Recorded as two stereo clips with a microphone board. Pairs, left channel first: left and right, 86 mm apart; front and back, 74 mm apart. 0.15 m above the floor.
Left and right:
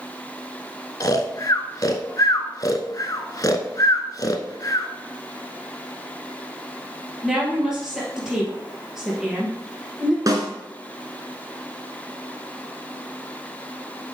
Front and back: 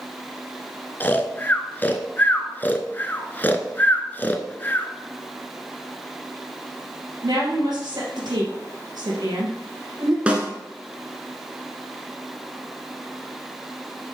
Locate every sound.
1.0 s snoring: 60° left, 0.6 m
7.2 s a woman speaking: 175° right, 2.5 m
10.3 s a snare drum: 115° right, 1.3 m